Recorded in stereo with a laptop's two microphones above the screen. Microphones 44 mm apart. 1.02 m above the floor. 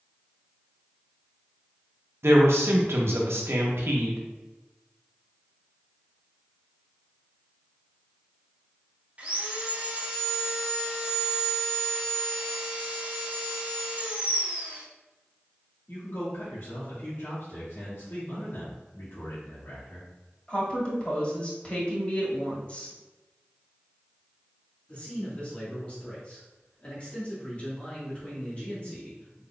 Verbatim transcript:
There were symptoms of a stampede. You can go cut yourself a few chopsticks and sleep under them, retorted Ned Rector. Hopper proposes taking me at once. The scene of this labor was Thrace, an extensive region lying between the Aegean Sea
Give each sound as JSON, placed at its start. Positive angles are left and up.
{"t": 2.2, "sound": "a man speaking", "side_deg": -75, "distance_m": 0.9}
{"t": 9.2, "sound": "sawing", "side_deg": -35, "distance_m": 0.8}
{"t": 15.9, "sound": "a man speaking", "side_deg": 70, "distance_m": 1.8}
{"t": 20.5, "sound": "a woman speaking", "side_deg": 30, "distance_m": 1.9}
{"t": 24.9, "sound": "a man speaking", "side_deg": 30, "distance_m": 1.6}